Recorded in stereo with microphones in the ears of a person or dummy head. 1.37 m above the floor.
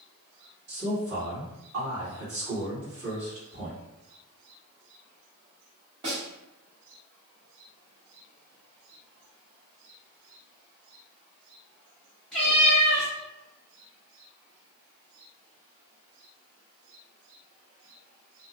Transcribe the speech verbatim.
So far, I had scored the first point.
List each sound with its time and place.
0.7 s a man speaking: 30° right (ahead or behind), 1.8 m
6.0 s a snare drum: 25° right (ahead or behind), 1.1 m
12.3 s a cat meowing: 5° left (ahead or behind), 0.6 m